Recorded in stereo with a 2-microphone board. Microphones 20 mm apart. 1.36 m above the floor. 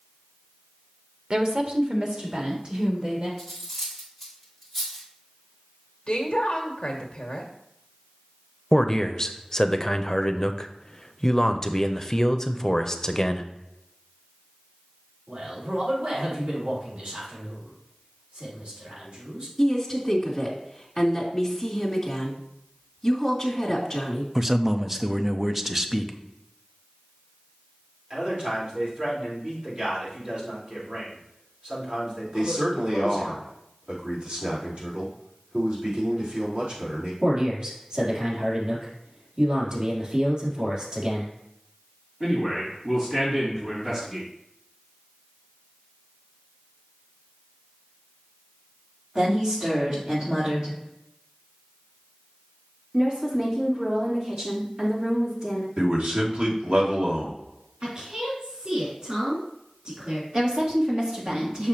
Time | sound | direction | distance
1.3 | a woman speaking | 40° right (ahead or behind) | 0.9 m
3.4 | cutlery clinking | 5° right (ahead or behind) | 2 m
6.1 | a woman speaking | 45° left (ahead or behind) | 1.5 m
8.7 | a man speaking | 25° left (ahead or behind) | 0.6 m
15.3 | a man speaking | 85° right | 3.5 m
19.6 | a woman speaking | centre (ahead or behind) | 2.5 m
24.4 | a man speaking | 15° right (ahead or behind) | 0.6 m
28.1 | a man speaking | 50° right (ahead or behind) | 4 m
32.3 | a man speaking | 85° right | 3.5 m
37.2 | a man speaking | 35° right (ahead or behind) | 3 m
42.2 | a man speaking | 25° right (ahead or behind) | 3 m
49.1 | a woman speaking | 55° right (ahead or behind) | 3.5 m
52.9 | a woman speaking | 35° right (ahead or behind) | 3 m
55.8 | a man speaking | 75° right (ahead or behind) | 1.8 m
57.8 | a woman speaking | 45° right (ahead or behind) | 3 m
60.3 | a woman speaking | 45° right (ahead or behind) | 2.0 m